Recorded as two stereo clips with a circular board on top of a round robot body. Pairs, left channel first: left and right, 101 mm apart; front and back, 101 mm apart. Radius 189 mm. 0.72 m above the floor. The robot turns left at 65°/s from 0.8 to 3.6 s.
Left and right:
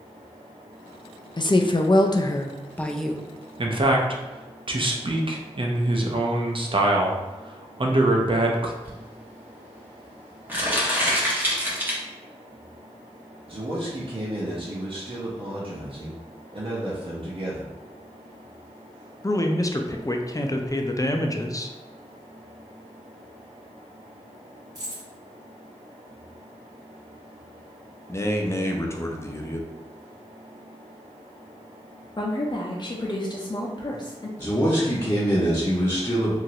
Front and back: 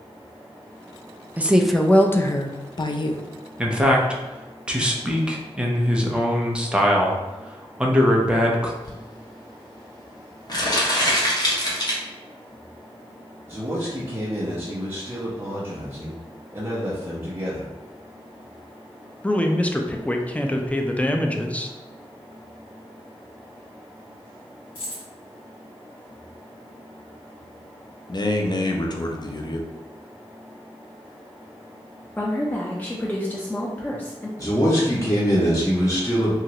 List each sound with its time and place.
1.4 s a woman speaking: 110° left, 0.5 m; by 3.2 s 10° right, 0.5 m
3.6 s a man speaking: 100° right, 0.7 m
8.8 s crumpling: 25° right, 1.2 m
13.5 s a man speaking: 115° right, 0.9 m
19.2 s a man speaking: 70° left, 0.6 m
24.8 s keys jangling: 35° right, 1.9 m
28.1 s a man speaking: 35° left, 0.6 m
32.2 s a woman speaking: 70° left, 0.6 m
34.4 s a man speaking: 40° left, 1.0 m